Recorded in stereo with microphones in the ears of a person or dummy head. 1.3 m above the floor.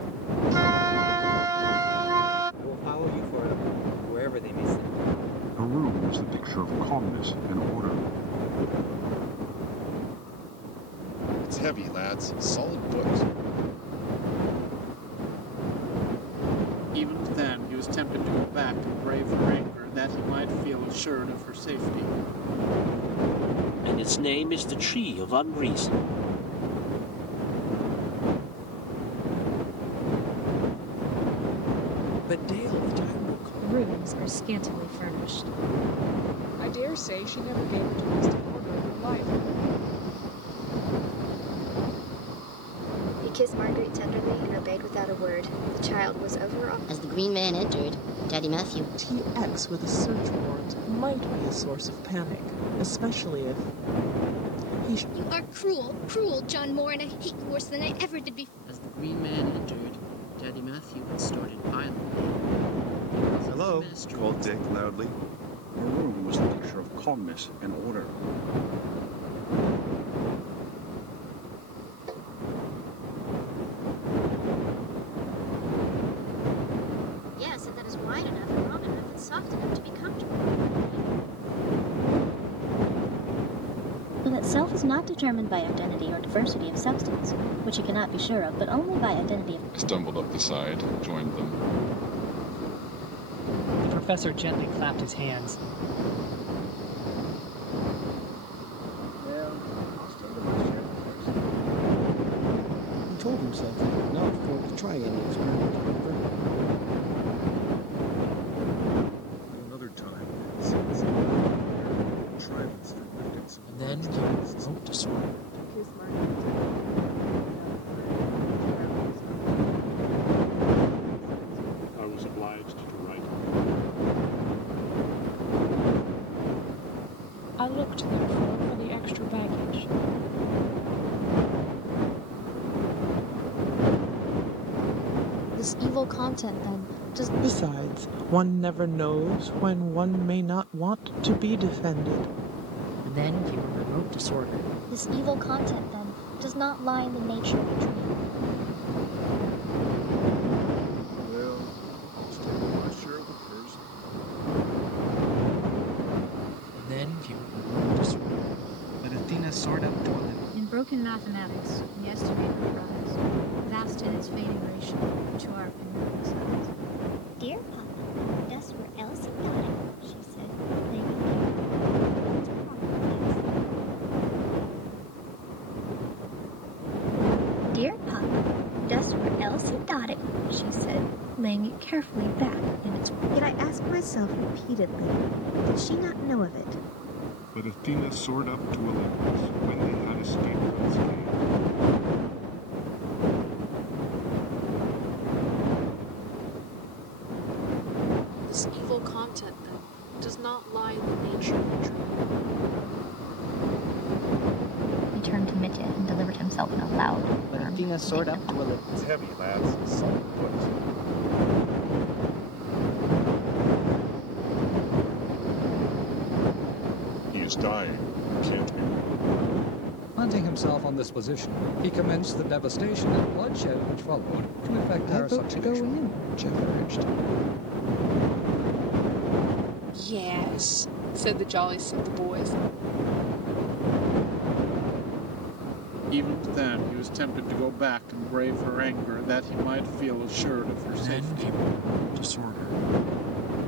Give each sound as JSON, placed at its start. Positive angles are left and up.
{"t": 0.5, "sound": "a flute", "side_deg": -20}
{"t": 2.6, "sound": "a man speaking", "side_deg": 60}
{"t": 5.6, "sound": "a man speaking", "side_deg": -25}
{"t": 11.4, "sound": "a man speaking", "side_deg": 50}
{"t": 16.9, "sound": "a man speaking", "side_deg": -70}
{"t": 23.9, "sound": "a man speaking", "side_deg": 40}
{"t": 32.3, "sound": "a woman speaking", "side_deg": 65}
{"t": 33.6, "sound": "a woman speaking", "side_deg": -45}
{"t": 36.6, "sound": "a woman speaking", "side_deg": 20}
{"t": 43.2, "sound": "a woman speaking", "side_deg": -65}
{"t": 46.9, "sound": "a woman speaking", "side_deg": 5}
{"t": 49.0, "sound": "a woman speaking", "side_deg": -20}
{"t": 55.1, "sound": "a woman speaking", "side_deg": 55}
{"t": 58.7, "sound": "a woman speaking", "side_deg": 60}
{"t": 63.5, "sound": "a man speaking", "side_deg": -75}
{"t": 65.8, "sound": "a man speaking", "side_deg": -60}
{"t": 72.1, "sound": "tapping", "side_deg": -20}
{"t": 77.3, "sound": "a woman speaking", "side_deg": -90}
{"t": 84.2, "sound": "a woman speaking", "side_deg": -30}
{"t": 89.7, "sound": "a man speaking", "side_deg": -5}
{"t": 93.8, "sound": "a man speaking", "side_deg": -30}
{"t": 99.2, "sound": "a man speaking", "side_deg": -25}
{"t": 103.1, "sound": "a man speaking", "side_deg": -30}
{"t": 109.5, "sound": "a man speaking", "side_deg": 15}
{"t": 113.7, "sound": "a man speaking", "side_deg": 25}
{"t": 115.5, "sound": "a woman speaking", "side_deg": 70}
{"t": 122.0, "sound": "a man speaking", "side_deg": 40}
{"t": 127.6, "sound": "a woman speaking", "side_deg": 25}
{"t": 135.6, "sound": "a woman speaking", "side_deg": 20}
{"t": 137.4, "sound": "a woman speaking", "side_deg": -30}
{"t": 143.1, "sound": "a man speaking", "side_deg": -60}
{"t": 144.9, "sound": "a woman speaking", "side_deg": -30}
{"t": 151.2, "sound": "a man speaking", "side_deg": -50}
{"t": 156.8, "sound": "a man speaking", "side_deg": -55}
{"t": 159.0, "sound": "a man speaking", "side_deg": -65}
{"t": 160.5, "sound": "a woman speaking", "side_deg": -85}
{"t": 167.4, "sound": "a woman speaking", "side_deg": 35}
{"t": 177.7, "sound": "a woman speaking", "side_deg": -10}
{"t": 183.3, "sound": "a woman speaking", "side_deg": 75}
{"t": 187.6, "sound": "a man speaking", "side_deg": 40}
{"t": 198.5, "sound": "a woman speaking", "side_deg": -85}
{"t": 205.2, "sound": "a woman speaking", "side_deg": 10}
{"t": 207.5, "sound": "a man speaking", "side_deg": 20}
{"t": 208.9, "sound": "a man speaking", "side_deg": -45}
{"t": 217.3, "sound": "a man speaking", "side_deg": 25}
{"t": 220.2, "sound": "a man speaking", "side_deg": 65}
{"t": 225.1, "sound": "a woman speaking", "side_deg": 45}
{"t": 229.9, "sound": "a woman speaking", "side_deg": -30}
{"t": 236.1, "sound": "a man speaking", "side_deg": -65}
{"t": 240.9, "sound": "a man speaking", "side_deg": -75}